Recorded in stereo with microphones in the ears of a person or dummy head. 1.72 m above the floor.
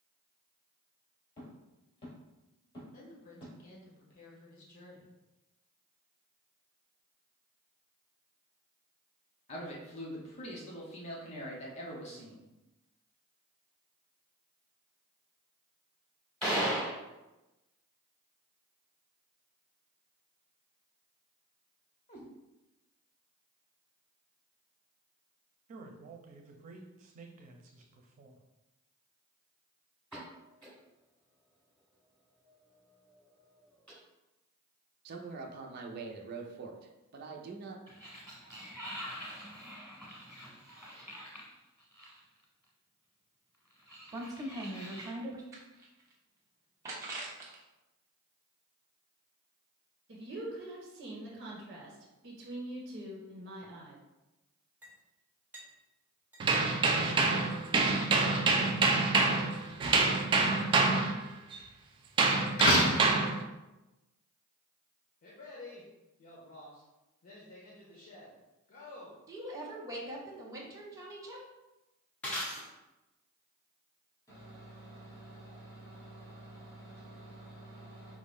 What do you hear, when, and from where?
1.4 s footsteps: 25° left (ahead or behind), 2.0 m; by 3.6 s 30° left (ahead or behind), 3 m
2.9 s a woman speaking: 45° left (ahead or behind), 1.5 m
9.5 s a man speaking: 40° left (ahead or behind), 0.9 m
16.4 s a gunshot: centre (ahead or behind), 1.0 m
22.1 s a cat meowing: 20° left (ahead or behind), 0.9 m
25.7 s a man speaking: 40° right (ahead or behind), 0.6 m
30.1 s a pop: 5° left (ahead or behind), 1.4 m
35.0 s a man speaking: 60° right (ahead or behind), 0.8 m
37.9 s a sliding door: centre (ahead or behind), 1.1 m
44.1 s a woman speaking: 20° right (ahead or behind), 0.7 m
45.5 s crushing: 20° right (ahead or behind), 1.1 m
50.1 s a woman speaking: 70° right (ahead or behind), 1.6 m
54.8 s a clink: 10° right (ahead or behind), 1.7 m
56.4 s hammering: 30° right (ahead or behind), 0.5 m
62.6 s a door slam: 60° left (ahead or behind), 0.9 m
65.2 s a man speaking: 50° left (ahead or behind), 0.9 m
69.3 s a woman speaking: 15° right (ahead or behind), 1.0 m
72.2 s breaking glass: 10° left (ahead or behind), 1.2 m
74.3 s a microwave: 20° left (ahead or behind), 1.7 m